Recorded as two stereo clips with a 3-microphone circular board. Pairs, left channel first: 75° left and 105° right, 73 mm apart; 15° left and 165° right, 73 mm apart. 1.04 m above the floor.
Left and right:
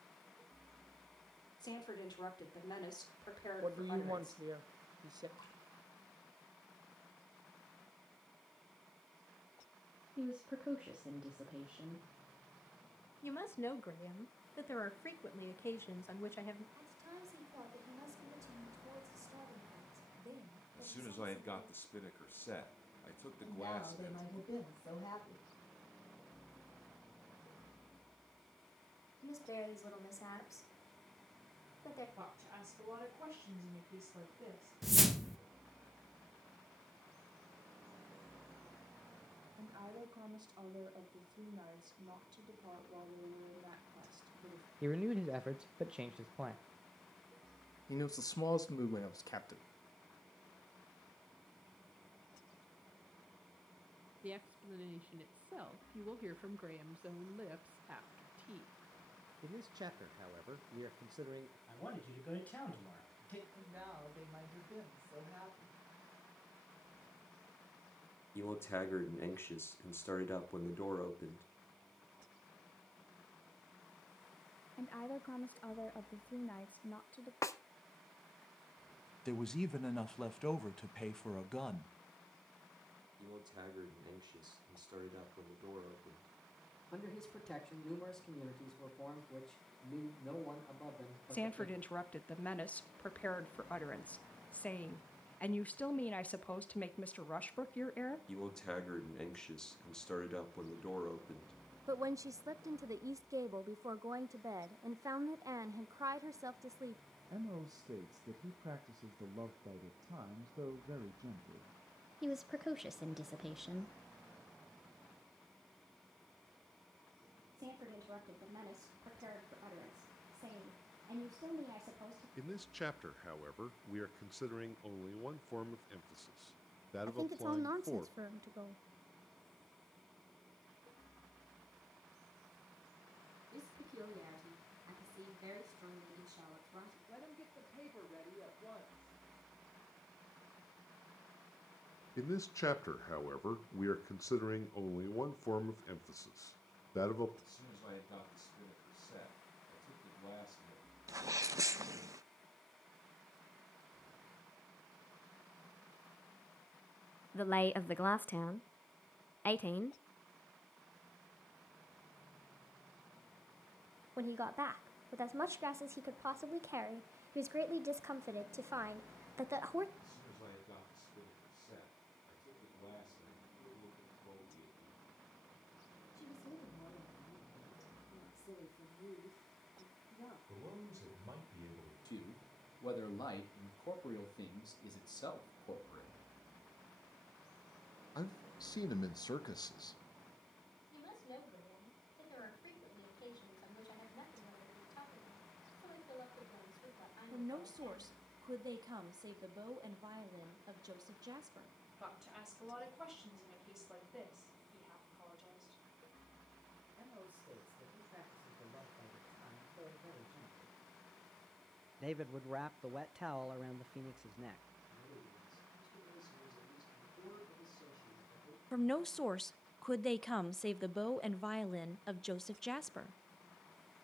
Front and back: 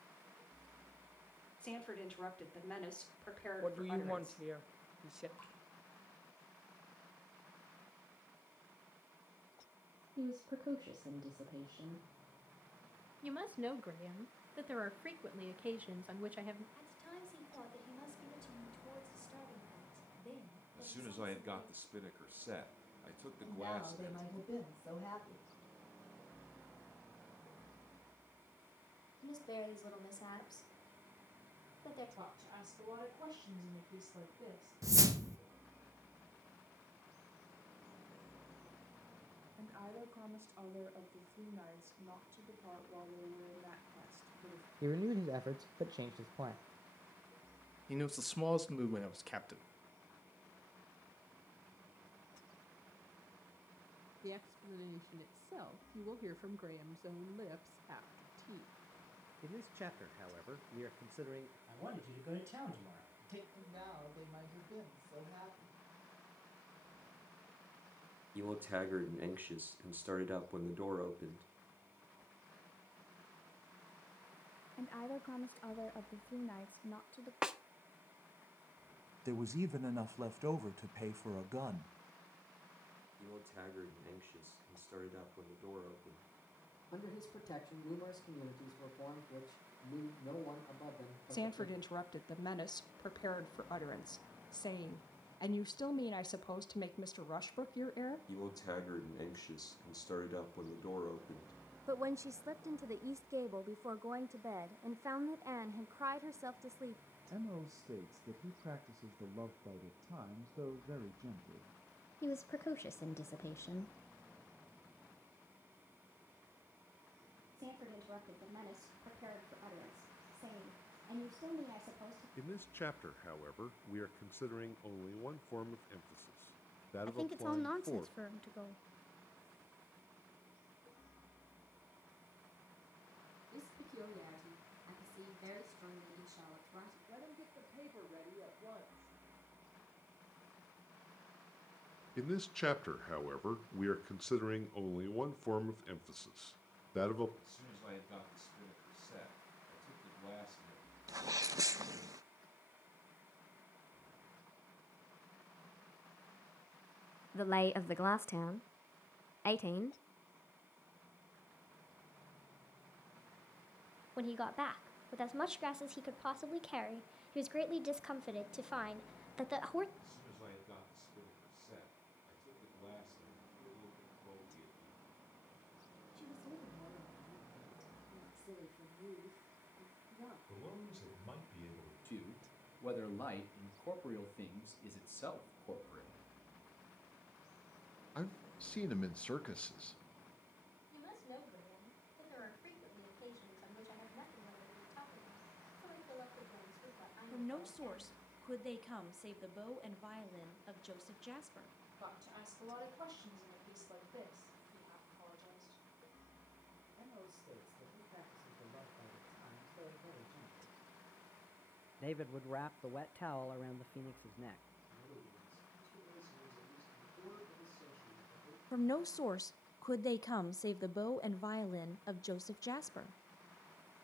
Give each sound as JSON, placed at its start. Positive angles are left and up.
{"t": 1.6, "sound": "a woman speaking", "azimuth_deg": 90, "distance_m": 3.0}
{"t": 3.6, "sound": "a woman speaking", "azimuth_deg": -80, "distance_m": 1.0}
{"t": 5.4, "sound": "dripping", "azimuth_deg": 80, "distance_m": 4.0}
{"t": 10.2, "sound": "a woman speaking", "azimuth_deg": 180, "distance_m": 1.7}
{"t": 13.2, "sound": "a woman speaking", "azimuth_deg": 130, "distance_m": 1.3}
{"t": 16.8, "sound": "a woman speaking", "azimuth_deg": -60, "distance_m": 3.5}
{"t": 20.8, "sound": "a man speaking", "azimuth_deg": 135, "distance_m": 1.8}
{"t": 23.4, "sound": "a woman speaking", "azimuth_deg": 80, "distance_m": 5.0}
{"t": 29.2, "sound": "a woman speaking", "azimuth_deg": 30, "distance_m": 3.0}
{"t": 32.2, "sound": "a woman speaking", "azimuth_deg": -150, "distance_m": 5.5}
{"t": 34.8, "sound": "a whoosh", "azimuth_deg": 170, "distance_m": 1.0}
{"t": 39.6, "sound": "a woman speaking", "azimuth_deg": -110, "distance_m": 2.5}
{"t": 44.8, "sound": "a man speaking", "azimuth_deg": 180, "distance_m": 0.6}
{"t": 47.9, "sound": "a man speaking", "azimuth_deg": 110, "distance_m": 1.1}
{"t": 54.2, "sound": "a woman speaking", "azimuth_deg": -170, "distance_m": 0.7}
{"t": 59.4, "sound": "a man speaking", "azimuth_deg": -115, "distance_m": 0.7}
{"t": 61.7, "sound": "a man speaking", "azimuth_deg": 145, "distance_m": 6.0}
{"t": 63.5, "sound": "a woman speaking", "azimuth_deg": -170, "distance_m": 5.5}
{"t": 68.3, "sound": "a man speaking", "azimuth_deg": 130, "distance_m": 1.8}
{"t": 74.8, "sound": "a woman speaking", "azimuth_deg": 45, "distance_m": 0.6}
{"t": 77.4, "sound": "a snare drum", "azimuth_deg": 115, "distance_m": 0.6}
{"t": 79.2, "sound": "a man speaking", "azimuth_deg": 155, "distance_m": 1.0}
{"t": 83.2, "sound": "a man speaking", "azimuth_deg": -105, "distance_m": 3.0}
{"t": 86.9, "sound": "a man speaking", "azimuth_deg": -5, "distance_m": 2.5}
{"t": 91.3, "sound": "a woman speaking", "azimuth_deg": 5, "distance_m": 1.0}
{"t": 98.3, "sound": "a man speaking", "azimuth_deg": -5, "distance_m": 2.0}
{"t": 101.9, "sound": "a woman speaking", "azimuth_deg": -130, "distance_m": 0.6}
{"t": 107.3, "sound": "a man speaking", "azimuth_deg": -130, "distance_m": 0.8}
{"t": 112.2, "sound": "a woman speaking", "azimuth_deg": -20, "distance_m": 0.7}
{"t": 117.6, "sound": "a woman speaking", "azimuth_deg": -135, "distance_m": 2.0}
{"t": 122.4, "sound": "a man speaking", "azimuth_deg": -15, "distance_m": 0.6}
{"t": 127.1, "sound": "a woman speaking", "azimuth_deg": -65, "distance_m": 0.6}
{"t": 133.5, "sound": "a woman speaking", "azimuth_deg": -135, "distance_m": 6.5}
{"t": 137.1, "sound": "a woman speaking", "azimuth_deg": 145, "distance_m": 2.0}
{"t": 142.2, "sound": "a man speaking", "azimuth_deg": 100, "distance_m": 1.1}
{"t": 147.4, "sound": "a man speaking", "azimuth_deg": 95, "distance_m": 6.0}
{"t": 151.1, "sound": "a sneeze", "azimuth_deg": -135, "distance_m": 0.7}
{"t": 157.3, "sound": "a woman speaking", "azimuth_deg": 35, "distance_m": 0.5}
{"t": 164.2, "sound": "a woman speaking", "azimuth_deg": -90, "distance_m": 0.9}
{"t": 170.0, "sound": "a man speaking", "azimuth_deg": 100, "distance_m": 6.5}
{"t": 176.2, "sound": "a woman speaking", "azimuth_deg": 115, "distance_m": 3.0}
{"t": 180.5, "sound": "a man speaking", "azimuth_deg": -55, "distance_m": 4.0}
{"t": 182.1, "sound": "a man speaking", "azimuth_deg": 75, "distance_m": 1.9}
{"t": 188.2, "sound": "a man speaking", "azimuth_deg": 90, "distance_m": 0.9}
{"t": 190.9, "sound": "a woman speaking", "azimuth_deg": 60, "distance_m": 5.5}
{"t": 197.3, "sound": "a woman speaking", "azimuth_deg": -80, "distance_m": 1.8}
{"t": 202.0, "sound": "a woman speaking", "azimuth_deg": 170, "distance_m": 6.0}
{"t": 207.0, "sound": "a man speaking", "azimuth_deg": -170, "distance_m": 5.0}
{"t": 212.0, "sound": "a man speaking", "azimuth_deg": -30, "distance_m": 0.5}
{"t": 214.9, "sound": "a man speaking", "azimuth_deg": 80, "distance_m": 6.5}
{"t": 218.7, "sound": "a woman speaking", "azimuth_deg": -10, "distance_m": 0.6}